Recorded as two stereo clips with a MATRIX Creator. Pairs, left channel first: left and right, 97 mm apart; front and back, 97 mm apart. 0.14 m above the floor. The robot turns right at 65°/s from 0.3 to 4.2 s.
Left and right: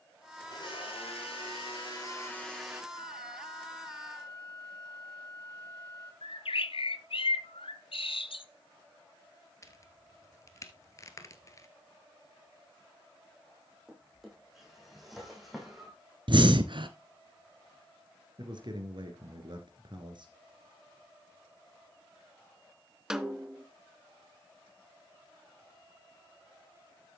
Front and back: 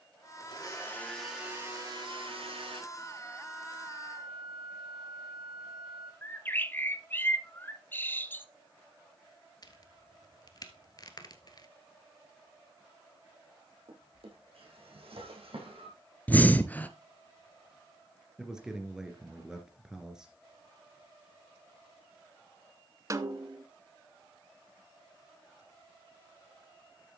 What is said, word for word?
It was getting late when we left the palace.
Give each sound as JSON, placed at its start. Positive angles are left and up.
{"t": 0.4, "sound": "a blender", "azimuth_deg": 40, "distance_m": 4.5}
{"t": 2.9, "sound": "a flute", "azimuth_deg": 50, "distance_m": 6.5}
{"t": 6.2, "sound": "a bird", "azimuth_deg": 70, "distance_m": 0.8}
{"t": 9.6, "sound": "a crack", "azimuth_deg": 40, "distance_m": 1.3}
{"t": 13.9, "sound": "a drawer", "azimuth_deg": 180, "distance_m": 4.5}
{"t": 16.3, "sound": "breathing", "azimuth_deg": -70, "distance_m": 0.9}
{"t": 18.4, "sound": "a man speaking", "azimuth_deg": -100, "distance_m": 2.5}
{"t": 23.1, "sound": "a snare drum", "azimuth_deg": -170, "distance_m": 0.6}